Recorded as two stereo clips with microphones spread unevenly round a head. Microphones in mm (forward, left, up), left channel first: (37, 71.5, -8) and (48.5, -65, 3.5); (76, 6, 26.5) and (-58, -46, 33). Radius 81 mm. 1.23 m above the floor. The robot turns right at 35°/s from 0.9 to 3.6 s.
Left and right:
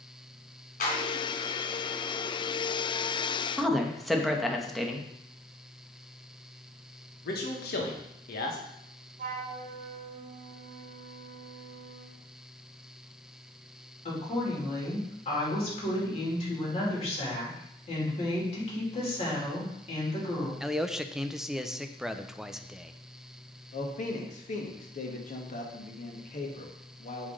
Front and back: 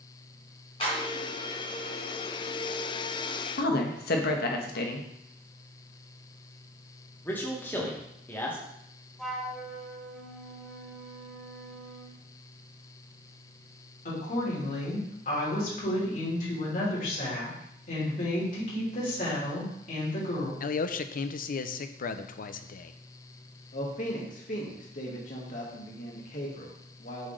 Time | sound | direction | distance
0.8 | a clap | 80° left | 2.5 m
3.6 | a woman speaking | 5° left | 1.1 m
7.2 | a man speaking | 100° left | 1.3 m
9.2 | a flute | 70° right | 1.0 m
14.1 | a woman speaking | 55° left | 2.5 m
20.6 | a man speaking | 5° left | 0.5 m
23.7 | a man speaking | 65° left | 1.4 m